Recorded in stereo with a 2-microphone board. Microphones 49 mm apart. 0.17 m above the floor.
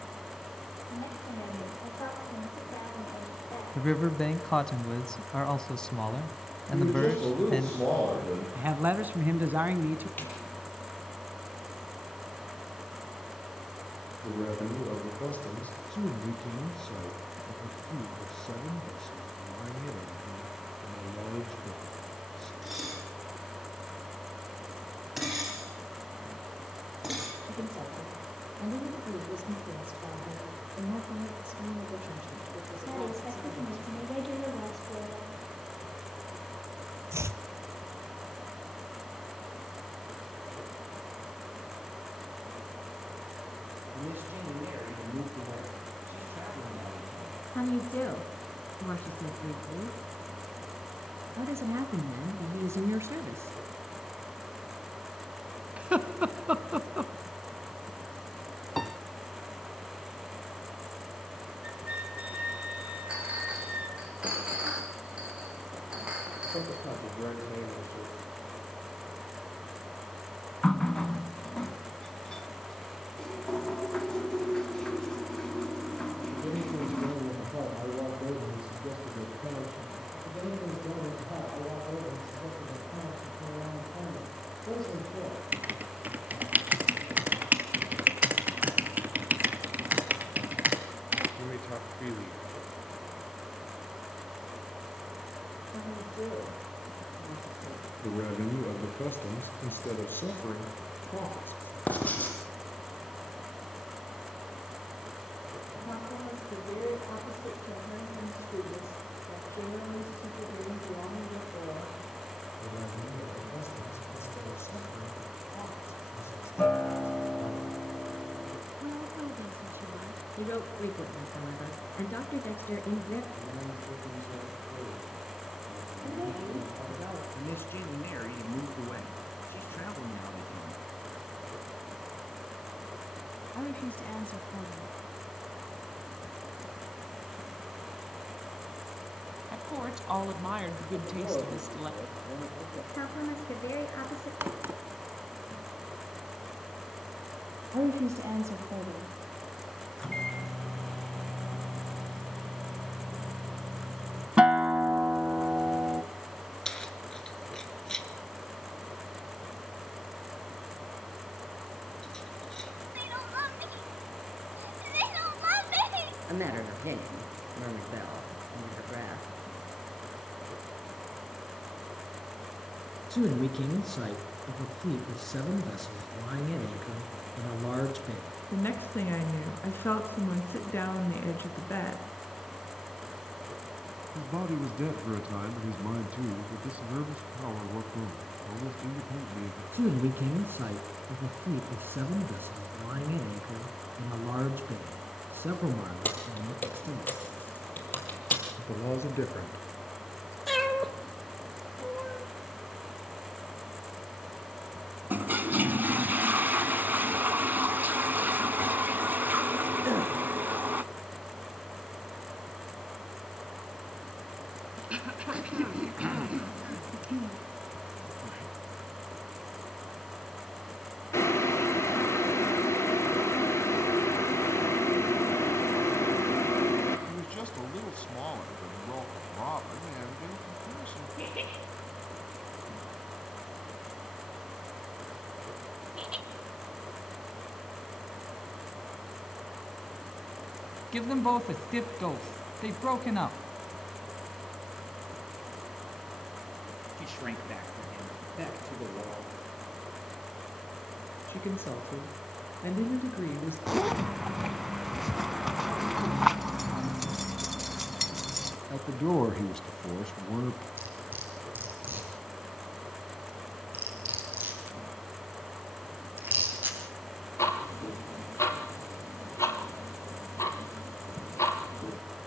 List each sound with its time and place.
0.9 s a woman speaking: 80° left, 10 m; by 3.8 s 75° left (ahead or behind), 9.5 m
3.8 s a man speaking: 15° left (ahead or behind), 1.0 m
6.7 s a man speaking: 10° left (ahead or behind), 9 m
8.6 s a man speaking: 40° right (ahead or behind), 1.3 m
10.2 s a snare drum: 45° left (ahead or behind), 5.5 m
14.2 s a man speaking: 25° left (ahead or behind), 7 m
15.9 s a man speaking: 10° left (ahead or behind), 2 m
22.6 s dishes clattering: 10° right (ahead or behind), 6 m
27.4 s a woman speaking: 15° right (ahead or behind), 6 m
32.9 s a woman speaking: centre (ahead or behind), 6 m
37.1 s chopping: 70° right (ahead or behind), 1.0 m
43.9 s a man speaking: 45° right (ahead or behind), 8 m
47.5 s a woman speaking: 40° left (ahead or behind), 2.0 m
51.4 s a woman speaking: 65° right (ahead or behind), 2.5 m
55.8 s laughter: 25° right (ahead or behind), 1.2 m
58.8 s a piano: 5° left (ahead or behind), 1.0 m
61.6 s a flute: 25° right (ahead or behind), 2 m
63.1 s a clink: 25° right (ahead or behind), 6.5 m
66.4 s a man speaking: 75° left (ahead or behind), 5.5 m
70.6 s a running tap: 10° left (ahead or behind), 0.9 m
76.2 s a man speaking: 20° right (ahead or behind), 6 m
80.1 s a man speaking: 5° left (ahead or behind), 7.5 m
85.5 s writing: 30° right (ahead or behind), 1.3 m
91.4 s a man speaking: 20° left (ahead or behind), 3 m
95.7 s a woman speaking: 70° left (ahead or behind), 6.5 m
98.0 s a man speaking: 45° left (ahead or behind), 3.5 m
101.9 s writing: 30° left (ahead or behind), 5.5 m
105.8 s a woman speaking: 75° left (ahead or behind), 6.5 m
112.6 s a man speaking: 60° left (ahead or behind), 9.5 m
116.6 s a guitar: 25° left (ahead or behind), 4.5 m
118.8 s a woman speaking: 50° right (ahead or behind), 1.5 m
120.4 s a woman speaking: 50° left (ahead or behind), 3 m
123.3 s a man speaking: 30° left (ahead or behind), 6 m
126.0 s a woman speaking: 55° right (ahead or behind), 5.5 m
127.3 s a man speaking: 50° left (ahead or behind), 2.5 m
133.6 s a woman speaking: 30° left (ahead or behind), 1.3 m
139.5 s a woman speaking: 10° right (ahead or behind), 1.6 m
140.9 s a man speaking: 30° left (ahead or behind), 7 m
142.9 s a woman speaking: 65° left (ahead or behind), 3 m
144.4 s a crack: 50° right (ahead or behind), 1.1 m
147.7 s a woman speaking: 70° right (ahead or behind), 5 m
150.0 s a microwave: 20° left (ahead or behind), 2 m
154.4 s a guitar: 25° right (ahead or behind), 1.0 m
156.7 s keys jangling: 10° left (ahead or behind), 2 m
162.9 s crying: 40° right (ahead or behind), 0.5 m
166.3 s a woman speaking: 60° right (ahead or behind), 3 m
173.1 s a man speaking: centre (ahead or behind), 2.5 m
178.5 s a woman speaking: 50° left (ahead or behind), 2.5 m
184.2 s a man speaking: 30° right (ahead or behind), 1.2 m
189.7 s a man speaking: 50° right (ahead or behind), 1.8 m
196.1 s keys jangling: 40° left (ahead or behind), 3.5 m
198.6 s a man speaking: 60° left (ahead or behind), 3 m
200.5 s a cat meowing: centre (ahead or behind), 1.6 m
205.1 s a toilet flushing: 40° right (ahead or behind), 0.9 m
209.8 s a gasp: 50° right (ahead or behind), 2.5 m
214.8 s throat clearing: 25° right (ahead or behind), 1.3 m
221.1 s boiling: 70° left (ahead or behind), 2.5 m
227.1 s a man speaking: 25° left (ahead or behind), 1.1 m
231.2 s laughter: 25° left (ahead or behind), 3 m
235.9 s laughter: 20° right (ahead or behind), 1.5 m
240.9 s a man speaking: 15° left (ahead or behind), 1.3 m
247.0 s a man speaking: centre (ahead or behind), 4 m
251.3 s a woman speaking: 45° left (ahead or behind), 3 m
253.7 s a zipper: 5° right (ahead or behind), 0.8 m
258.7 s a man speaking: 10° left (ahead or behind), 1.0 m
260.8 s cutlery clinking: 40° right (ahead or behind), 4.5 m
267.4 s ticking: 75° left (ahead or behind), 2 m